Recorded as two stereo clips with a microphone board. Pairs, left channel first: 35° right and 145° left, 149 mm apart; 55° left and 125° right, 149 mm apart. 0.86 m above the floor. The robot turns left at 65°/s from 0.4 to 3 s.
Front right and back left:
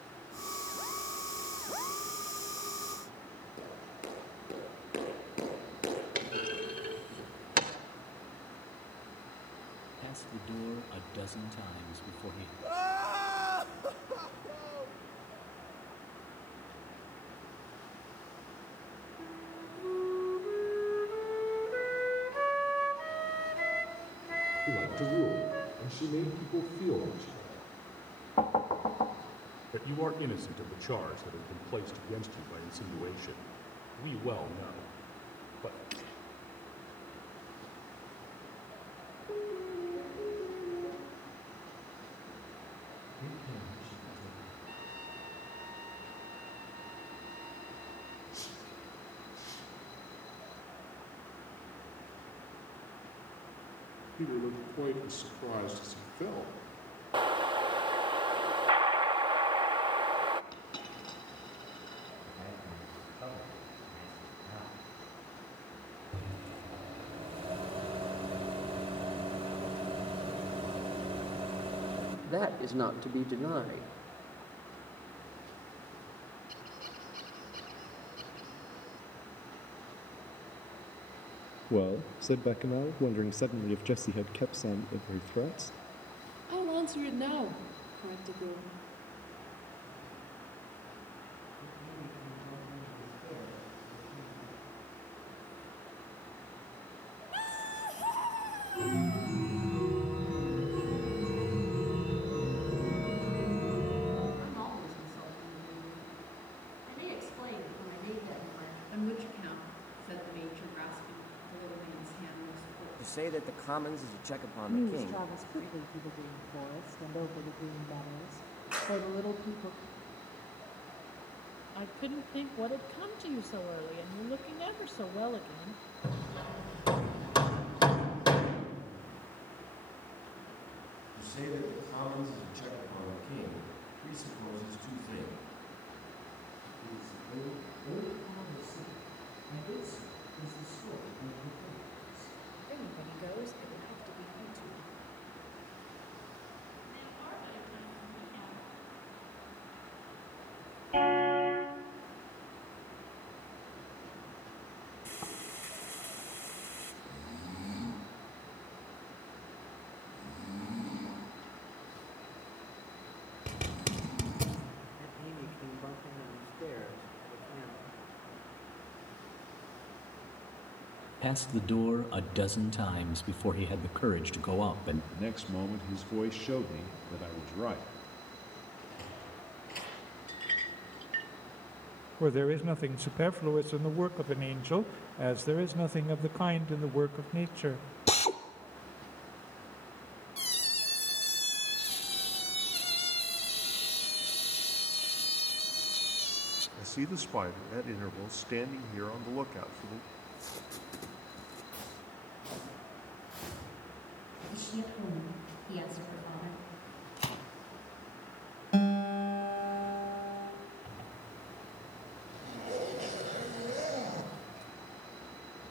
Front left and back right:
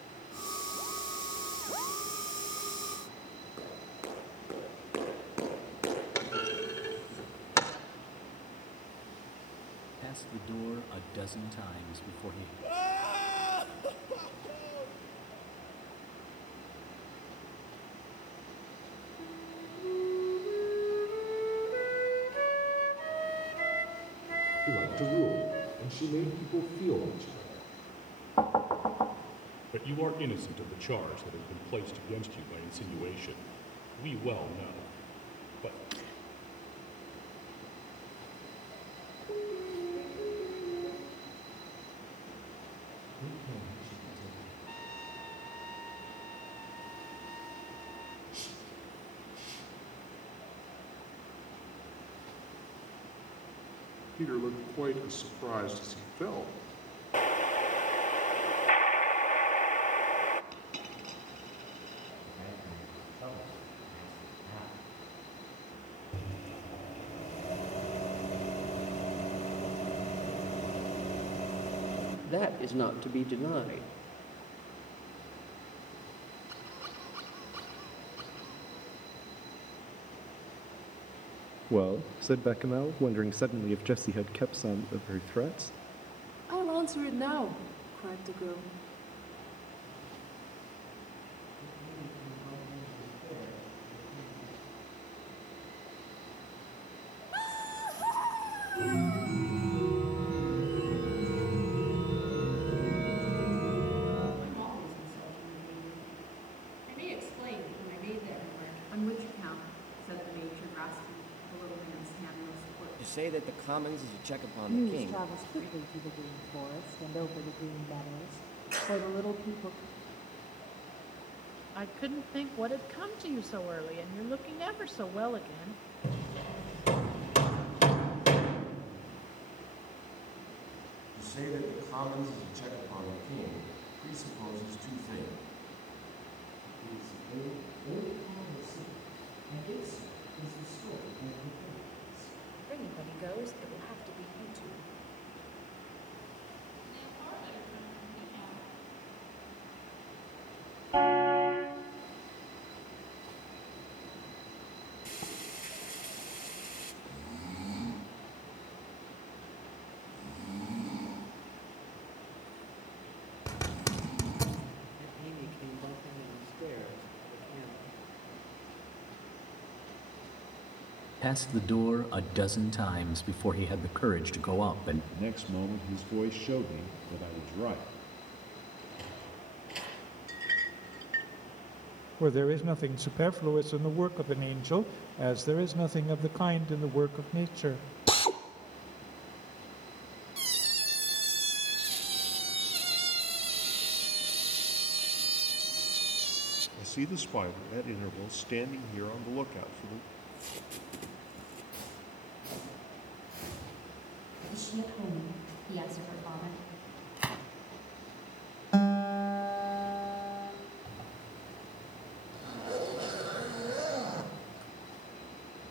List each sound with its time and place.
3.6 s a clap: 55° right, 7 m
6.2 s a clunk: 125° left, 1.1 m
10.0 s a man speaking: 5° left, 0.9 m
12.6 s crying: 75° left, 0.7 m
19.2 s a flute: 50° left, 2.5 m
24.7 s a man speaking: 5° left, 2.5 m
28.4 s knocking: straight ahead, 1.0 m
29.7 s a man speaking: 25° left, 2 m
35.9 s breaking glass: 175° left, 5.5 m
39.3 s a piano: 30° left, 5 m
43.2 s a man speaking: 65° right, 3 m
44.7 s a trumpet: 135° left, 3 m
48.3 s a whoosh: 100° right, 4.5 m
54.2 s a man speaking: 25° right, 2 m
57.1 s an explosion: 90° left, 0.6 m
60.5 s a dropped coin: 95° right, 3 m
62.2 s a man speaking: 140° right, 5 m
66.1 s a microwave: 95° left, 2 m
72.3 s a woman speaking: 85° left, 1.7 m
76.5 s a squeak: 165° left, 5.5 m
81.7 s a man speaking: 45° right, 0.6 m
86.5 s a woman speaking: 165° left, 2 m
91.6 s a man speaking: 70° right, 6 m
97.3 s laughter: 5° right, 1.5 m
98.7 s a chime: 130° right, 8 m
104.4 s a woman speaking: 100° right, 6.5 m
108.9 s a woman speaking: 20° right, 7.5 m
113.0 s a man speaking: 105° right, 0.8 m
114.7 s a woman speaking: 5° left, 1.1 m
118.7 s a clap: 130° right, 8 m
121.8 s a woman speaking: 45° right, 1.0 m
126.0 s hammering: 25° left, 3 m
131.2 s a man speaking: 55° right, 6.5 m
136.8 s a man speaking: 85° right, 7.5 m
142.6 s a woman speaking: 40° right, 3.5 m
146.9 s a woman speaking: straight ahead, 9 m
150.9 s a car horn: 175° left, 8.5 m
155.1 s frying: 40° left, 2.5 m
157.0 s snoring: 70° right, 9.5 m
163.5 s a zipper: 120° left, 2.5 m
165.0 s a man speaking: 110° right, 2.5 m
171.2 s a man speaking: straight ahead, 0.9 m
175.1 s a man speaking: 130° right, 1.2 m
178.8 s a sliding door: 40° right, 8 m
180.3 s a clink: 170° left, 0.9 m
182.2 s a man speaking: 155° right, 0.6 m
188.1 s a drill: 5° left, 0.7 m
190.4 s a squeak: 80° right, 0.6 m
196.8 s a man speaking: 75° left, 0.7 m
200.1 s tape being pulled: 100° right, 2 m
201.7 s footsteps: 115° right, 6 m; by 205.5 s 135° right, 8.5 m
204.5 s a woman speaking: 55° right, 6.5 m
207.2 s a gunshot: 50° right, 0.9 m
208.7 s a guitar: 15° right, 3 m
210.8 s a zipper: straight behind, 3 m